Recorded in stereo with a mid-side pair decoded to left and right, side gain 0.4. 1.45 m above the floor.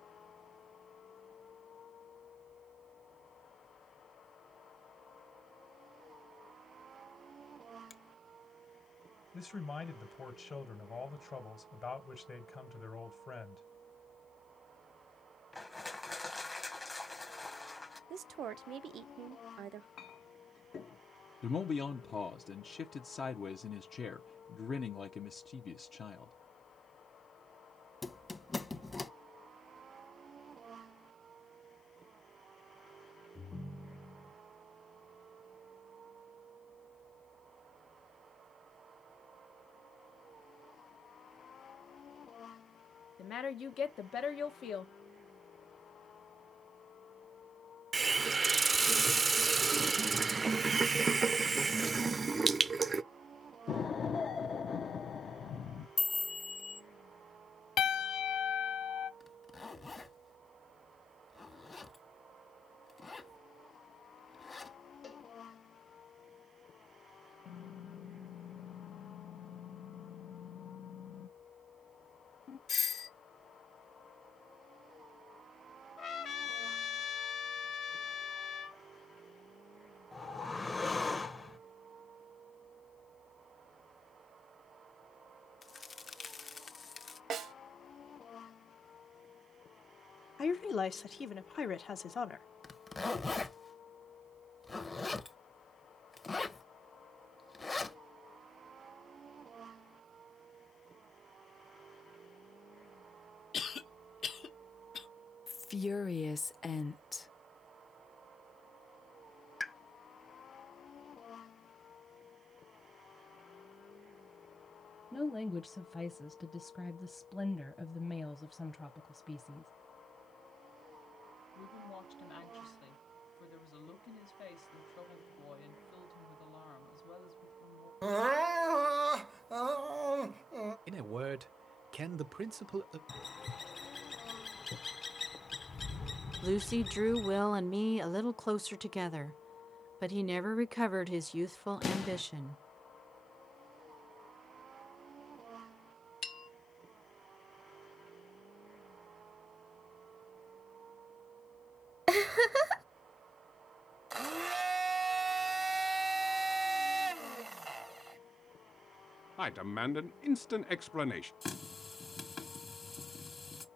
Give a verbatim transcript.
This reminded the poor children of all the troubles about which they had come to their old friend. This torch may be eaten either. De Montbillon paused and shifted sideways in his chair, grinning like a mischievous child. The madder you get, the better you'll feel. I realize that even a pirate has his honor. Furious Ent. No language suffices to describe the splendor of the males of some tropical species. Reuben watched him anxiously, for there was a look in his face that troubled the boy and filled him with alarm as well as with remorse. In a word, can the principal... Uh... Lucy drew Will and me a little closer together, but he never recovered his youthful ambition. I demand an instant explanation.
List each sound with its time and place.
7.9 s a finger snap: 35° left, 1.2 m
9.3 s a man speaking: 45° left, 1.7 m
15.5 s crushing: 20° left, 1.0 m
18.1 s a woman speaking: 70° right, 0.5 m
20.0 s a clink: 60° left, 1.1 m
21.4 s a man speaking: 50° left, 0.8 m
28.0 s a squeak: 20° left, 1.1 m
33.4 s a ringtone: 25° left, 1.4 m
43.2 s a woman speaking: 65° left, 1.0 m
47.9 s a hiss: 40° right, 0.5 m
53.7 s an explosion: 50° left, 0.8 m
56.0 s a chime: 45° left, 1.1 m
57.8 s a piano: 65° left, 0.8 m
59.2 s a zipper: 30° left, 1.4 m
65.0 s a cowbell: 30° left, 1.4 m
67.5 s typing on a keyboard: 65° left, 1.1 m
72.7 s a doorbell: 55° left, 1.5 m
76.0 s a trumpet: 70° left, 1.5 m
80.1 s a whoosh: 25° left, 1.0 m
85.6 s a crack: 40° left, 0.9 m
87.3 s a snare drum: 65° right, 0.7 m
90.4 s a woman speaking: 50° left, 1.0 m
92.6 s a zipper: 25° left, 1.0 m
103.5 s a cough: 55° left, 1.3 m
105.5 s a woman speaking: 30° left, 0.9 m
109.6 s a pop: 15° left, 0.9 m
115.1 s a woman speaking: 15° left, 0.9 m
121.5 s a woman speaking: 70° left, 1.7 m
128.0 s crying: 25° right, 0.6 m
130.9 s a man speaking: 50° right, 0.5 m
133.1 s a bird: 35° left, 0.9 m
136.4 s a woman speaking: 5° right, 0.6 m
141.8 s an explosion: 45° left, 0.6 m
146.2 s a bell: 70° left, 1.4 m
152.1 s a giggle: 25° right, 0.7 m
154.1 s a blender: 25° right, 0.7 m
159.4 s a man speaking: 30° left, 0.6 m
161.4 s a running tap: 35° left, 1.5 m